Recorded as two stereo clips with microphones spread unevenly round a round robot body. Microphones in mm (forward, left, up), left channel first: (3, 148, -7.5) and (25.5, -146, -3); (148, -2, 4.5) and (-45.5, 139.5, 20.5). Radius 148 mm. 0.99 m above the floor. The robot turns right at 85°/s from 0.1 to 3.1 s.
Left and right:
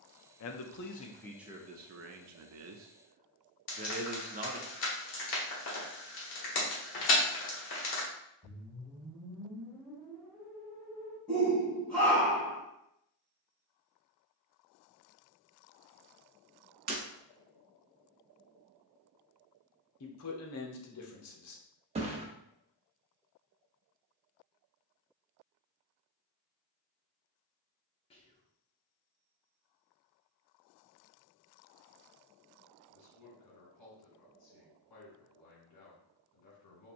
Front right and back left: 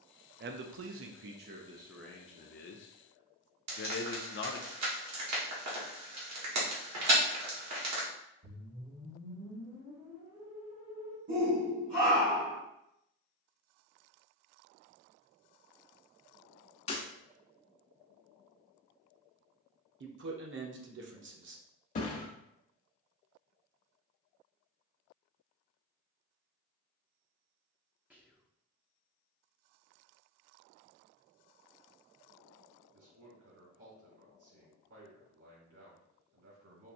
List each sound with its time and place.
0.4 s a man speaking: 105° left, 0.5 m; by 4.7 s 25° right, 0.5 m
3.7 s frying: 145° left, 1.5 m
8.4 s a whoosh: 175° left, 2 m
11.3 s a shout: straight behind, 1.1 m
16.9 s breaking glass: 85° right, 1.0 m
20.0 s a man speaking: 115° left, 0.9 m
21.9 s a thud: 50° right, 0.8 m
28.1 s whispering: 60° left, 0.6 m
32.9 s a man speaking: 120° left, 2 m